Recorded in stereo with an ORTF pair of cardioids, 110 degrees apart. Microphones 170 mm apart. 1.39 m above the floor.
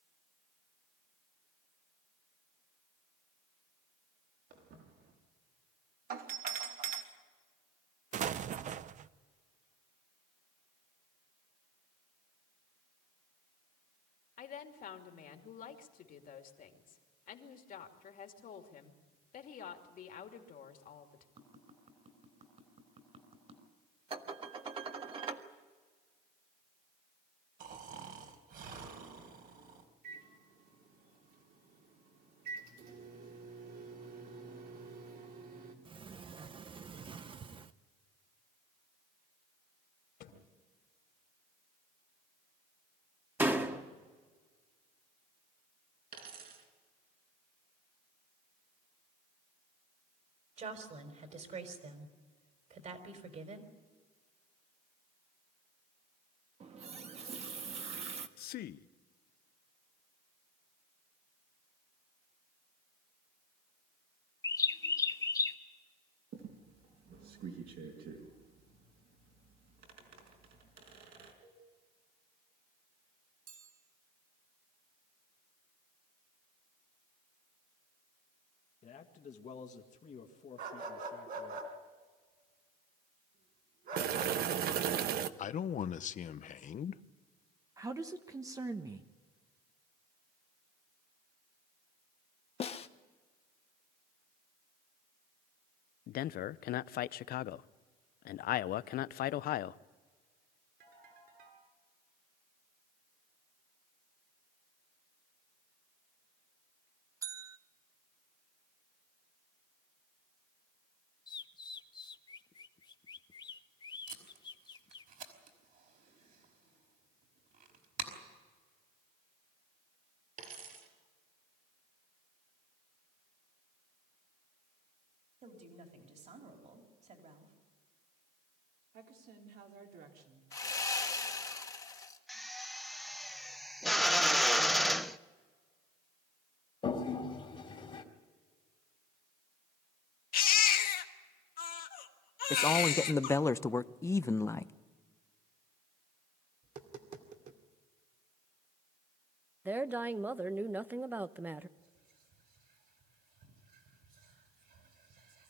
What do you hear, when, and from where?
4.5 s footsteps: 70° right, 8 m
6.1 s a doorbell: 60° right, 3 m
8.1 s an explosion: 45° right, 0.8 m
14.4 s a woman speaking: 55° left, 2.5 m
21.4 s tapping: 40° right, 4.5 m
24.1 s dishes clattering: 30° right, 1.6 m
27.6 s snoring: 60° right, 3.5 m
30.0 s a microwave: 60° right, 4 m
35.9 s a sliding door: 30° right, 0.8 m
40.2 s a thud: 65° left, 3 m
43.4 s a door slam: 10° right, 1.7 m
46.1 s a dropped coin: 65° right, 5.5 m
50.6 s a woman speaking: 45° right, 4 m
56.6 s a running tap: 40° right, 1.4 m
58.4 s a man speaking: 65° left, 0.8 m
64.4 s a bird: 20° left, 1.4 m
66.3 s a squeak: 65° right, 5.5 m
71.4 s a cowbell: 65° right, 6.5 m
73.5 s a chime: 60° right, 9.5 m
78.8 s a man speaking: 45° left, 2.0 m
80.6 s a dog barking: 65° right, 4 m
84.0 s boiling: 65° right, 1.1 m
85.4 s a man speaking: 50° left, 0.8 m
87.8 s a man speaking: 20° right, 1.2 m
92.6 s a snare drum: 35° left, 1.0 m
96.1 s a man speaking: 60° left, 0.6 m
100.8 s a ringtone: 65° right, 9.5 m
107.2 s a bell: 20° right, 0.6 m
111.3 s a bird: 25° left, 0.9 m
114.1 s tape being pulled: 55° right, 5 m
120.4 s a dropped coin: 50° right, 5 m
125.4 s a woman speaking: 40° right, 4 m
128.9 s a woman speaking: 70° right, 3.5 m
130.5 s sawing: 20° left, 1.7 m
132.3 s a drill: straight ahead, 0.7 m
136.8 s a toilet flushing: 30° left, 2.5 m
140.3 s a baby crying: 60° left, 1.7 m
142.5 s a man speaking: 15° left, 0.7 m
146.6 s tapping: 45° right, 2.5 m
149.7 s a woman speaking: 10° right, 0.8 m
151.8 s whispering: 65° right, 8.5 m